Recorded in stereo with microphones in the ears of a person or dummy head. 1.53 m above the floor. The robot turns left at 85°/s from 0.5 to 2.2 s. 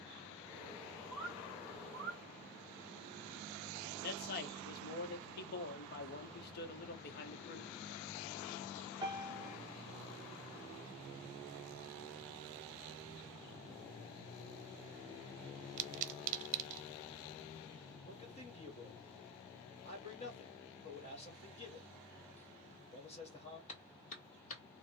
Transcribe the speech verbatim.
That sight was more than could be borne by one who stood a little behind the group. What good thing do you bring? I bring nothing, but would have something given. Wellness says to Han,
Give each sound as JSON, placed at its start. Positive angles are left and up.
{"t": 1.1, "sound": "a bird", "side_deg": 5, "distance_m": 0.6}
{"t": 4.0, "sound": "a man speaking", "side_deg": 55, "distance_m": 0.9}
{"t": 9.0, "sound": "a piano", "side_deg": -20, "distance_m": 0.7}
{"t": 15.8, "sound": "a pop", "side_deg": -40, "distance_m": 0.7}
{"t": 18.1, "sound": "a man speaking", "side_deg": 50, "distance_m": 1.6}
{"t": 23.7, "sound": "a clap", "side_deg": 40, "distance_m": 1.7}